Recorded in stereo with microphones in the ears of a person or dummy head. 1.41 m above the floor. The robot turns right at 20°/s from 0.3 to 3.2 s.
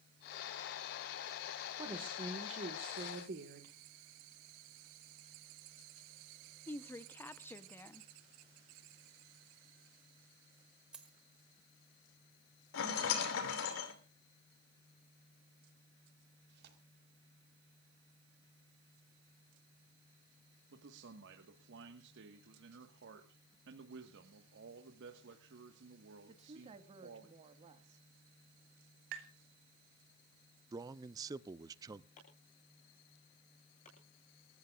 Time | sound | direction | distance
1.8 | a woman speaking | 20° right (ahead or behind) | 1.6 m
6.7 | a woman speaking | 15° left (ahead or behind) | 1.0 m
10.9 | a dropped coin | 10° right (ahead or behind) | 1.2 m
12.7 | a rattle | 75° left (ahead or behind) | 2.5 m
16.5 | tearing paper | 65° right (ahead or behind) | 5 m
20.7 | a man speaking | 70° right (ahead or behind) | 1.6 m
26.3 | a woman speaking | 35° right (ahead or behind) | 1.9 m
29.1 | tapping | 55° right (ahead or behind) | 1.9 m
30.7 | a man speaking | 25° right (ahead or behind) | 0.6 m
32.2 | chopping | 40° left (ahead or behind) | 8.5 m